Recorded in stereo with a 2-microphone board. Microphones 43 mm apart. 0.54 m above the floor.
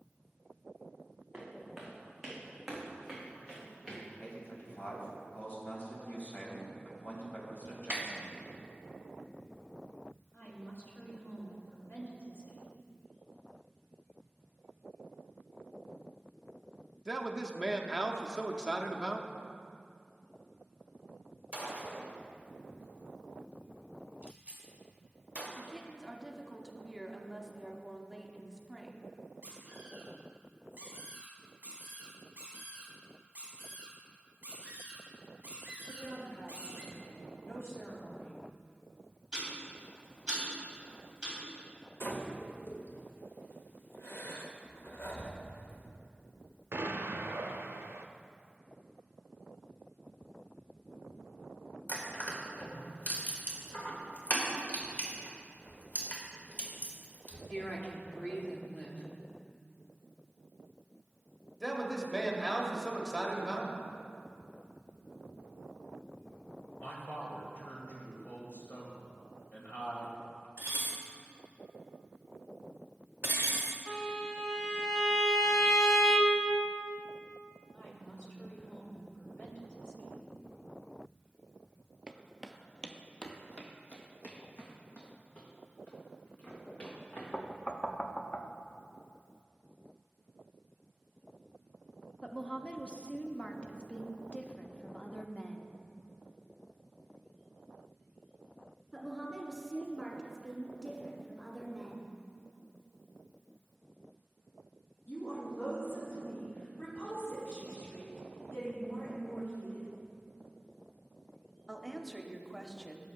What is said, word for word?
nineteen thirty-five, Postmaster New Salem, appointed by President Johnson. I must hurry home and prevent this. Is that what this man Alf is so excited about? Here I can breathe and live. Is that what this man Alf is so excited about? My father turned me to old stone, and I... I must hurry home and prevent his escape. But Muhammad was soon marked as being different from other men. But Muhammad was soon marked as being different from other men. You are loathsome to me, repulsive, she shrieked, getting more and more heated. I'll answer your question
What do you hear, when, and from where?
1.3 s footsteps: 15° right (ahead or behind), 3 m; by 4.0 s 20° left (ahead or behind), 4 m
4.2 s a man speaking: 55° left (ahead or behind), 2.5 m
7.9 s a snare drum: 25° right (ahead or behind), 1.7 m
10.3 s a woman speaking: 65° left (ahead or behind), 2 m
17.1 s a man speaking: 15° right (ahead or behind), 0.7 m
21.5 s a gunshot: 35° right (ahead or behind), 1.8 m
25.6 s a woman speaking: 15° right (ahead or behind), 0.9 m
29.4 s a squeak: 40° right (ahead or behind), 3 m
35.9 s a woman speaking: 75° left (ahead or behind), 3 m
39.3 s ticking: 20° right (ahead or behind), 3 m
42.0 s breathing: 65° left (ahead or behind), 1.1 m
46.7 s an explosion: 70° right (ahead or behind), 0.6 m
51.9 s crushing: 50° left (ahead or behind), 1.7 m
57.5 s a woman speaking: 45° left (ahead or behind), 1.5 m
61.6 s a man speaking: 5° left (ahead or behind), 1.1 m
66.8 s a man speaking: 50° left (ahead or behind), 2.5 m
70.6 s dishes clattering: 55° right (ahead or behind), 1.0 m
73.9 s a violin: centre (ahead or behind), 2.0 m
77.7 s a woman speaking: 50° left (ahead or behind), 1.9 m
82.1 s footsteps: 15° right (ahead or behind), 0.6 m; by 87.2 s 50° left (ahead or behind), 3.5 m
87.3 s knocking: 25° left (ahead or behind), 0.5 m
92.2 s a woman speaking: 25° left (ahead or behind), 0.7 m
98.9 s a woman speaking: 15° left (ahead or behind), 1.5 m
105.1 s a woman speaking: 80° left, 3.5 m
111.7 s a woman speaking: 5° left (ahead or behind), 0.9 m